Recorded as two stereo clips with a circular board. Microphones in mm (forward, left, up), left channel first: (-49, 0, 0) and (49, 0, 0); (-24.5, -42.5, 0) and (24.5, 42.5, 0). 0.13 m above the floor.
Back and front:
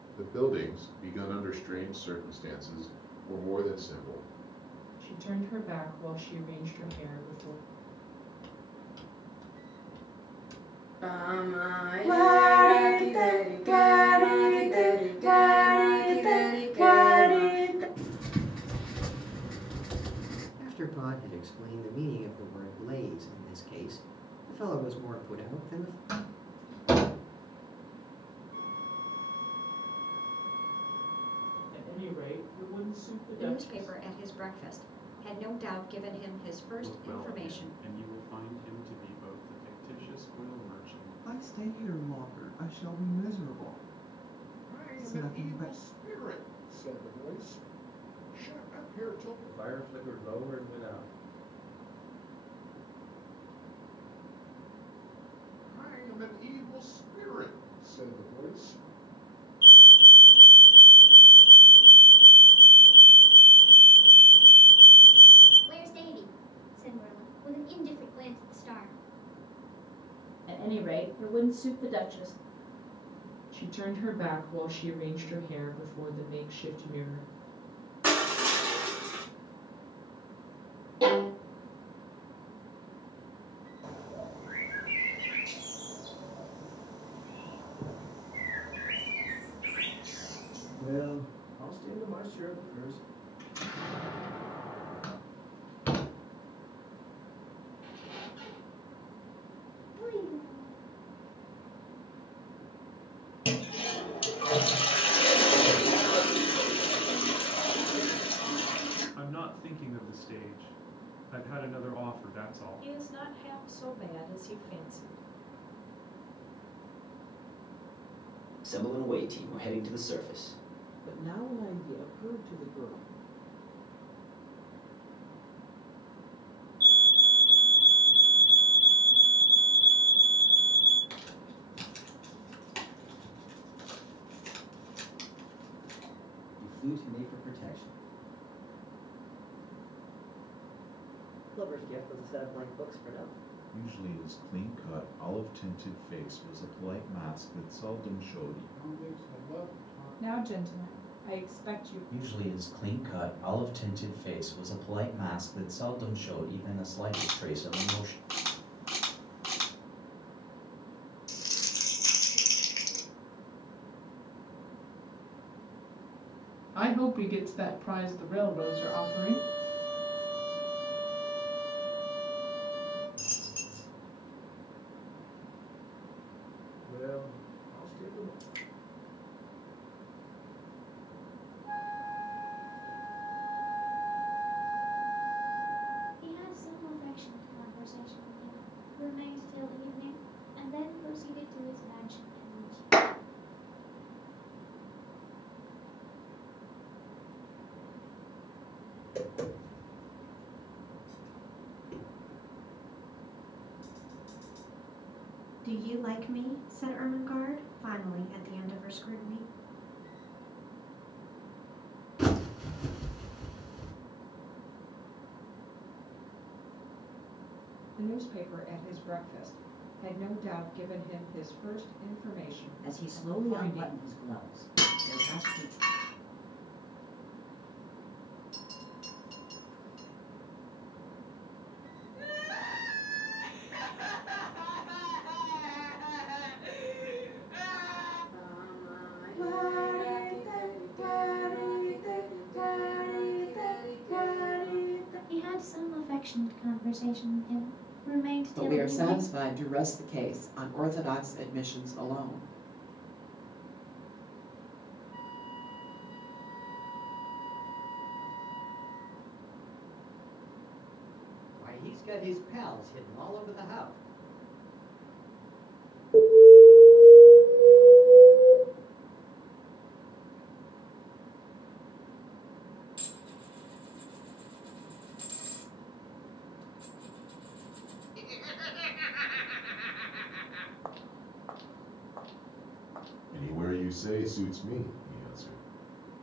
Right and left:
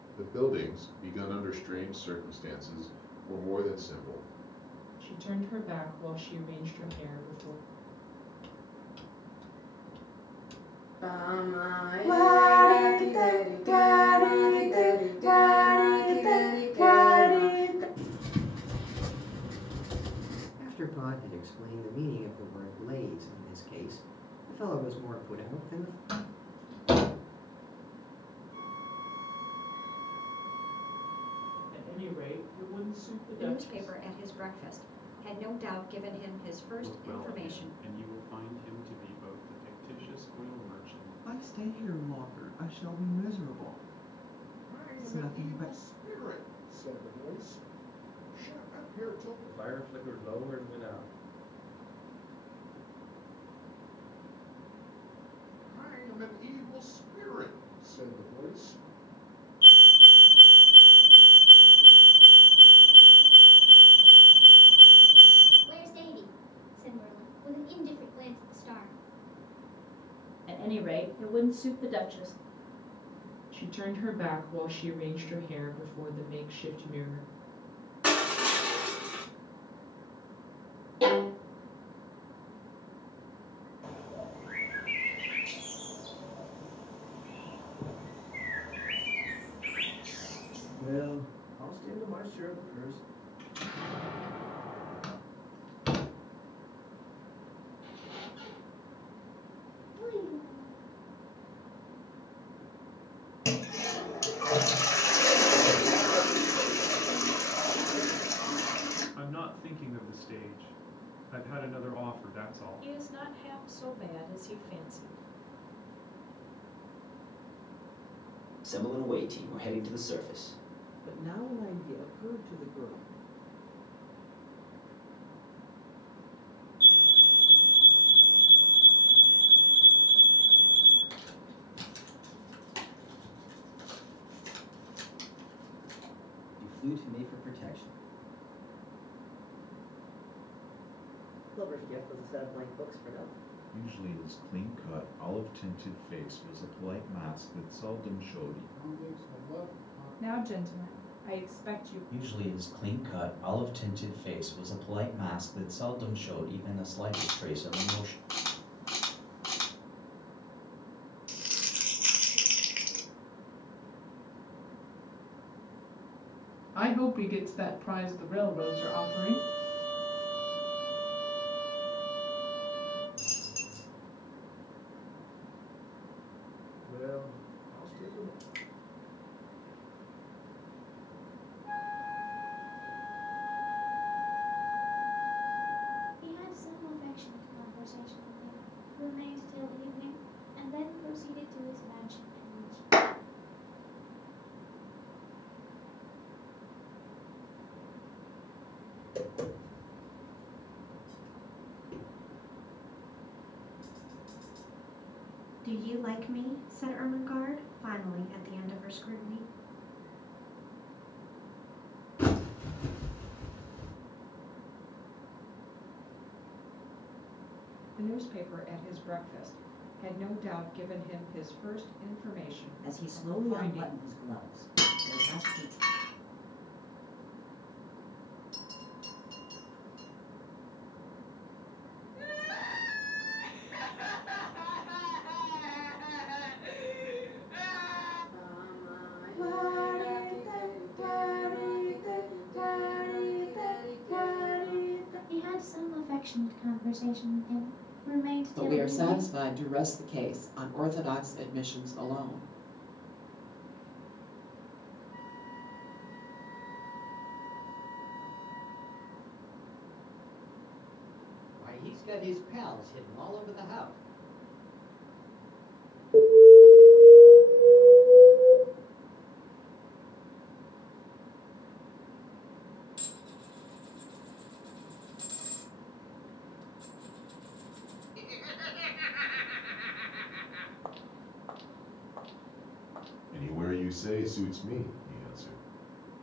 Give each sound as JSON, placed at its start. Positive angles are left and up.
{"t": 0.2, "sound": "a man speaking", "azimuth_deg": 85, "distance_m": 1.4}
{"t": 5.0, "sound": "a woman speaking", "azimuth_deg": 55, "distance_m": 2.5}
{"t": 6.5, "sound": "footsteps", "azimuth_deg": 20, "distance_m": 2.0}
{"t": 11.0, "sound": "singing", "azimuth_deg": -80, "distance_m": 0.7}
{"t": 18.0, "sound": "writing", "azimuth_deg": 90, "distance_m": 3.0}
{"t": 20.6, "sound": "a man speaking", "azimuth_deg": -75, "distance_m": 1.3}
{"t": 26.1, "sound": "a door slam", "azimuth_deg": 50, "distance_m": 3.0}
{"t": 28.5, "sound": "a flute", "azimuth_deg": -60, "distance_m": 0.7}
{"t": 31.7, "sound": "a woman speaking", "azimuth_deg": 40, "distance_m": 3.0}
{"t": 33.4, "sound": "a woman speaking", "azimuth_deg": 100, "distance_m": 1.3}
{"t": 36.8, "sound": "a man speaking", "azimuth_deg": 20, "distance_m": 1.3}
{"t": 41.2, "sound": "a woman speaking", "azimuth_deg": 180, "distance_m": 1.3}
{"t": 44.7, "sound": "a man speaking", "azimuth_deg": 95, "distance_m": 3.0}
{"t": 49.5, "sound": "a man speaking", "azimuth_deg": -40, "distance_m": 1.3}
{"t": 55.7, "sound": "a man speaking", "azimuth_deg": 30, "distance_m": 2.5}
{"t": 59.6, "sound": "a fire alarm", "azimuth_deg": 20, "distance_m": 2.5}
{"t": 65.7, "sound": "a woman speaking", "azimuth_deg": 80, "distance_m": 2.0}
{"t": 70.5, "sound": "a woman speaking", "azimuth_deg": -25, "distance_m": 1.2}
{"t": 73.5, "sound": "a woman speaking", "azimuth_deg": -5, "distance_m": 1.2}
{"t": 78.0, "sound": "crushing", "azimuth_deg": 10, "distance_m": 1.2}
{"t": 81.0, "sound": "a violin", "azimuth_deg": 35, "distance_m": 1.5}
{"t": 83.8, "sound": "a bird", "azimuth_deg": -40, "distance_m": 0.8}
{"t": 90.7, "sound": "a man speaking", "azimuth_deg": -10, "distance_m": 2.5}
{"t": 93.4, "sound": "an explosion", "azimuth_deg": 55, "distance_m": 3.5}
{"t": 95.0, "sound": "a door slam", "azimuth_deg": 150, "distance_m": 0.9}
{"t": 97.8, "sound": "a squeak", "azimuth_deg": 75, "distance_m": 2.5}
{"t": 100.0, "sound": "a child speaking", "azimuth_deg": -115, "distance_m": 1.7}
{"t": 103.5, "sound": "a toilet flushing", "azimuth_deg": -175, "distance_m": 0.6}
{"t": 109.2, "sound": "a man speaking", "azimuth_deg": 30, "distance_m": 1.1}
{"t": 112.8, "sound": "a woman speaking", "azimuth_deg": 125, "distance_m": 1.2}
{"t": 118.6, "sound": "a man speaking", "azimuth_deg": 30, "distance_m": 2.5}
{"t": 121.0, "sound": "a woman speaking", "azimuth_deg": 5, "distance_m": 2.0}
{"t": 126.8, "sound": "a fire alarm", "azimuth_deg": 30, "distance_m": 3.0}
{"t": 131.1, "sound": "crumpling", "azimuth_deg": 95, "distance_m": 2.5}
{"t": 136.6, "sound": "a man speaking", "azimuth_deg": -15, "distance_m": 2.0}
{"t": 141.6, "sound": "a man speaking", "azimuth_deg": 10, "distance_m": 2.0}
{"t": 143.7, "sound": "a man speaking", "azimuth_deg": -170, "distance_m": 1.3}
{"t": 148.8, "sound": "a man speaking", "azimuth_deg": 85, "distance_m": 2.5}
{"t": 150.2, "sound": "a woman speaking", "azimuth_deg": 5, "distance_m": 1.9}
{"t": 152.1, "sound": "a man speaking", "azimuth_deg": 45, "distance_m": 3.0}
{"t": 157.1, "sound": "a camera shutter", "azimuth_deg": -60, "distance_m": 1.6}
{"t": 161.3, "sound": "crumpling", "azimuth_deg": 135, "distance_m": 0.6}
{"t": 166.8, "sound": "a woman speaking", "azimuth_deg": -55, "distance_m": 2.5}
{"t": 168.6, "sound": "a trumpet", "azimuth_deg": 175, "distance_m": 1.1}
{"t": 173.2, "sound": "a dropped coin", "azimuth_deg": -110, "distance_m": 1.5}
{"t": 176.8, "sound": "a man speaking", "azimuth_deg": 125, "distance_m": 1.4}
{"t": 178.4, "sound": "dripping", "azimuth_deg": -35, "distance_m": 2.5}
{"t": 181.7, "sound": "a flute", "azimuth_deg": -25, "distance_m": 1.0}
{"t": 186.2, "sound": "a woman speaking", "azimuth_deg": 25, "distance_m": 2.5}
{"t": 192.9, "sound": "a clap", "azimuth_deg": 100, "distance_m": 2.0}
{"t": 199.0, "sound": "tapping", "azimuth_deg": 65, "distance_m": 3.0}
{"t": 205.6, "sound": "a woman speaking", "azimuth_deg": 10, "distance_m": 1.6}
{"t": 212.2, "sound": "a bird", "azimuth_deg": -85, "distance_m": 1.0}
{"t": 218.0, "sound": "a woman speaking", "azimuth_deg": -20, "distance_m": 1.7}
{"t": 222.8, "sound": "a man speaking", "azimuth_deg": 105, "distance_m": 2.0}
{"t": 224.8, "sound": "dishes clattering", "azimuth_deg": -150, "distance_m": 1.0}
{"t": 228.5, "sound": "a bell", "azimuth_deg": 90, "distance_m": 3.0}
{"t": 232.2, "sound": "crying", "azimuth_deg": -55, "distance_m": 1.3}
{"t": 238.3, "sound": "singing", "azimuth_deg": -145, "distance_m": 0.6}
{"t": 245.3, "sound": "a woman speaking", "azimuth_deg": 95, "distance_m": 2.0}
{"t": 248.6, "sound": "a woman speaking", "azimuth_deg": 60, "distance_m": 1.7}
{"t": 255.1, "sound": "a flute", "azimuth_deg": -60, "distance_m": 1.4}
{"t": 261.6, "sound": "a man speaking", "azimuth_deg": 55, "distance_m": 2.5}
{"t": 266.1, "sound": "an alarm", "azimuth_deg": 75, "distance_m": 3.0}
{"t": 273.0, "sound": "dishes clattering", "azimuth_deg": 25, "distance_m": 2.5}
{"t": 278.2, "sound": "laughter", "azimuth_deg": 100, "distance_m": 1.3}
{"t": 280.9, "sound": "footsteps", "azimuth_deg": 55, "distance_m": 0.6}
{"t": 283.3, "sound": "a man speaking", "azimuth_deg": -25, "distance_m": 1.5}